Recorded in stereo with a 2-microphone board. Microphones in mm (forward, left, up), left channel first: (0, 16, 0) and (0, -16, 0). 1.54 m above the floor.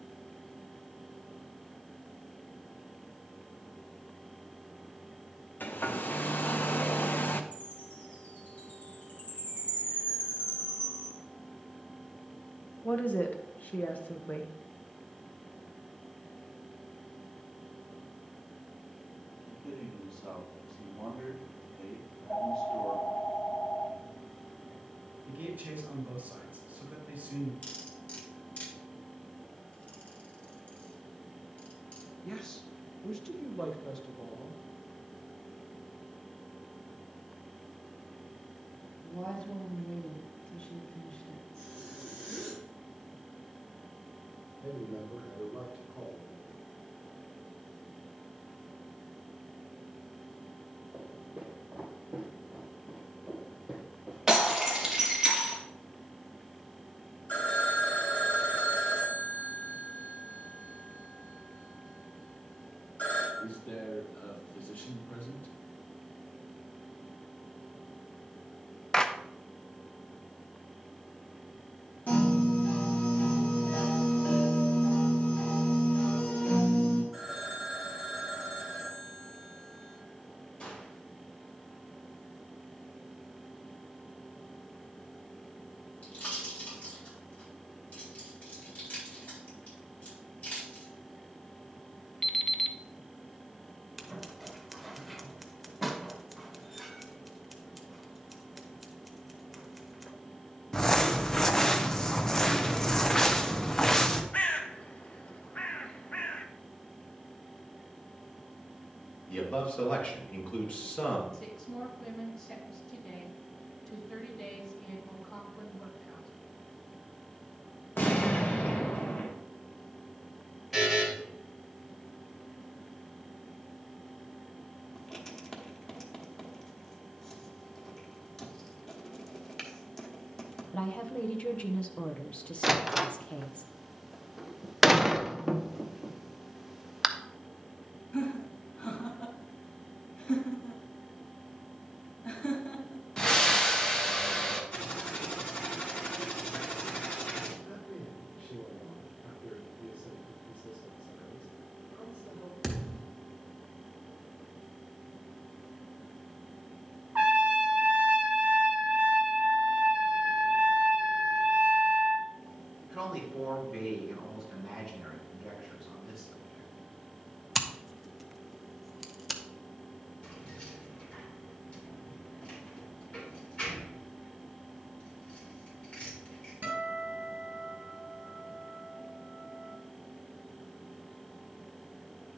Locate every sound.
5.6 s a hair dryer: 80° left, 0.6 m
7.5 s a chime: 50° left (ahead or behind), 3 m
12.8 s a woman speaking: 55° left (ahead or behind), 1.1 m
19.4 s a man speaking: 15° left (ahead or behind), 3.5 m
22.1 s a phone ringing: 40° left (ahead or behind), 1.0 m
25.3 s a man speaking: 65° right (ahead or behind), 3 m
27.6 s cutlery clinking: 55° left (ahead or behind), 1.8 m
32.2 s a man speaking: 15° left (ahead or behind), 1.4 m
39.0 s a woman speaking: 45° left (ahead or behind), 3 m
41.5 s a zipper: 20° left (ahead or behind), 4.5 m
44.6 s a man speaking: 10° right (ahead or behind), 5.5 m
50.9 s footsteps: 50° right (ahead or behind), 3.5 m; by 55.3 s 30° left (ahead or behind), 4 m
54.3 s breaking glass: 15° right (ahead or behind), 4 m
57.3 s a phone ringing: 60° left (ahead or behind), 4.5 m
63.4 s a man speaking: 80° left, 2.5 m
68.9 s a clap: 20° left (ahead or behind), 0.6 m
72.1 s a piano: 60° left (ahead or behind), 2.5 m
77.1 s a phone ringing: 10° right (ahead or behind), 4.5 m
80.6 s a gunshot: 35° left (ahead or behind), 3 m
86.0 s a pop: 40° left (ahead or behind), 5 m
92.2 s an alarm clock: 10° left (ahead or behind), 0.7 m
94.0 s scissors: 5° left (ahead or behind), 0.9 m
100.7 s crumpling: 10° left (ahead or behind), 0.7 m
104.3 s a bird: 50° left (ahead or behind), 0.8 m
109.3 s a man speaking: 35° left (ahead or behind), 2 m
111.3 s a woman speaking: 10° left (ahead or behind), 2.5 m
118.0 s an explosion: 80° left, 1.4 m
120.7 s a buzzer: centre (ahead or behind), 5 m
125.0 s writing: 20° left (ahead or behind), 1.2 m
130.7 s a woman speaking: 35° left (ahead or behind), 0.9 m
132.6 s a door slam: 10° right (ahead or behind), 0.5 m
138.1 s laughter: 50° left (ahead or behind), 2.5 m
143.2 s breathing: 20° left (ahead or behind), 1.2 m
144.7 s typing on a keyboard: 65° left (ahead or behind), 3 m
147.6 s a man speaking: 50° left (ahead or behind), 5 m
152.6 s a thud: 15° left (ahead or behind), 1.1 m
157.2 s a trumpet: 45° right (ahead or behind), 1.1 m
162.9 s a man speaking: centre (ahead or behind), 4.5 m
167.6 s scissors: centre (ahead or behind), 0.7 m
170.2 s keys jangling: 35° left (ahead or behind), 3 m
176.6 s a guitar: 60° right (ahead or behind), 3.5 m